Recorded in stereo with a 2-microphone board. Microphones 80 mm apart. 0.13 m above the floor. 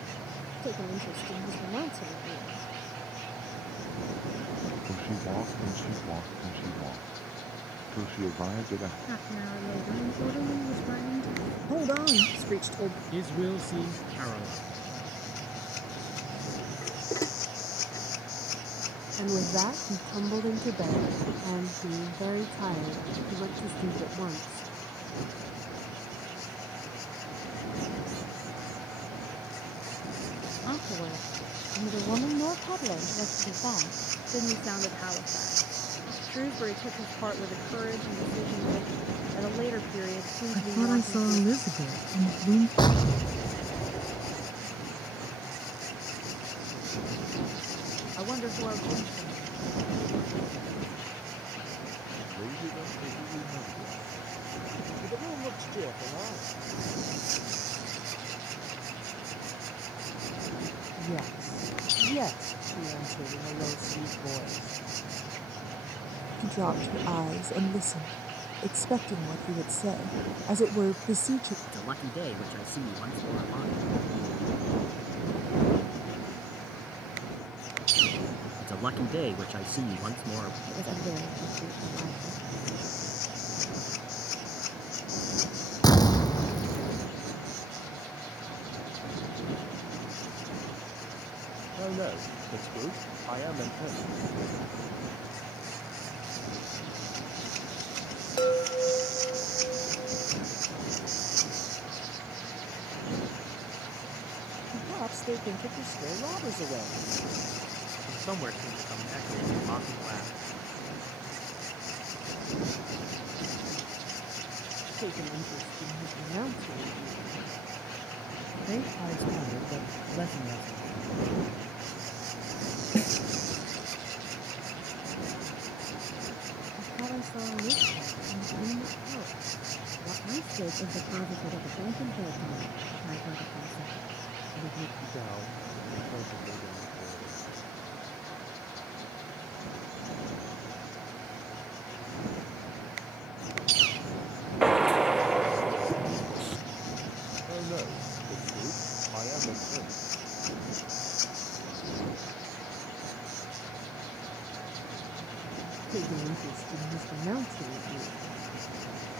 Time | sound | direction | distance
0.6 | a woman speaking | 45° right (ahead or behind) | ?
4.9 | a man speaking | 25° right (ahead or behind) | ?
9.1 | a woman speaking | 45° left (ahead or behind) | ?
11.7 | a woman speaking | 40° right (ahead or behind) | ?
13.1 | a man speaking | 5° right (ahead or behind) | ?
16.8 | dishes clattering | 45° left (ahead or behind) | ?
19.2 | a woman speaking | 75° right (ahead or behind) | ?
30.7 | a woman speaking | 85° left | ?
34.3 | a woman speaking | 20° left (ahead or behind) | ?
40.5 | a woman speaking | 25° left (ahead or behind) | ?
42.8 | an explosion | 80° left | ?
48.2 | a woman speaking | 25° left (ahead or behind) | ?
52.3 | a man speaking | 35° right (ahead or behind) | ?
55.0 | a man speaking | 55° right (ahead or behind) | ?
61.0 | a woman speaking | 35° left (ahead or behind) | ?
66.4 | a woman speaking | 40° right (ahead or behind) | ?
71.7 | a man speaking | 30° left (ahead or behind) | ?
78.6 | a man speaking | 20° right (ahead or behind) | ?
80.7 | a woman speaking | 20° right (ahead or behind) | ?
85.8 | an explosion | 60° left (ahead or behind) | ?
91.8 | a man speaking | 55° right (ahead or behind) | ?
98.4 | a chime | 80° left | ?
104.7 | a man speaking | 45° right (ahead or behind) | ?
108.1 | a man speaking | 10° right (ahead or behind) | ?
115.0 | a woman speaking | 85° right | ?
118.7 | a man speaking | 20° left (ahead or behind) | ?
123.0 | a snare drum | 25° left (ahead or behind) | ?
126.8 | a woman speaking | 75° right (ahead or behind) | ?
130.2 | a woman speaking | 25° right (ahead or behind) | ?
135.0 | a man speaking | 75° left (ahead or behind) | ?
144.6 | a drill | 5° right (ahead or behind) | ?
147.5 | a man speaking | 45° right (ahead or behind) | ?
155.9 | a woman speaking | 50° right (ahead or behind) | ?